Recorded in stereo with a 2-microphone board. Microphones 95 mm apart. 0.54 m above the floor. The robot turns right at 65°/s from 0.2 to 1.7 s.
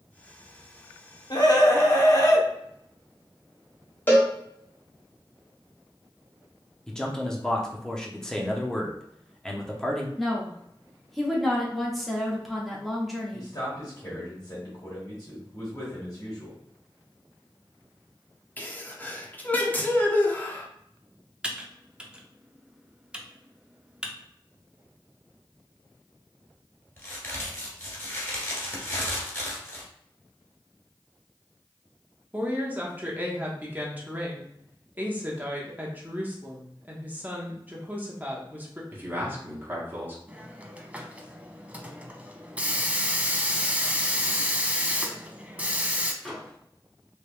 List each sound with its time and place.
1.3 s a scream: 50° left (ahead or behind), 1.0 m; by 2.5 s 35° left (ahead or behind), 1.0 m
4.1 s a cowbell: 25° left (ahead or behind), 1.0 m
6.9 s a man speaking: 5° left (ahead or behind), 0.7 m
10.2 s a woman speaking: centre (ahead or behind), 0.9 m
13.3 s a man speaking: 40° left (ahead or behind), 1.8 m
18.6 s a sneeze: 20° left (ahead or behind), 0.8 m
21.4 s typing on a keyboard: 10° right (ahead or behind), 0.5 m
27.0 s a crack: 25° left (ahead or behind), 1.5 m
32.3 s a woman speaking: 20° right (ahead or behind), 0.9 m
38.9 s a man speaking: 20° right (ahead or behind), 1.1 m
40.3 s a hiss: 15° right (ahead or behind), 0.5 m
46.2 s a microwave: 5° left (ahead or behind), 0.8 m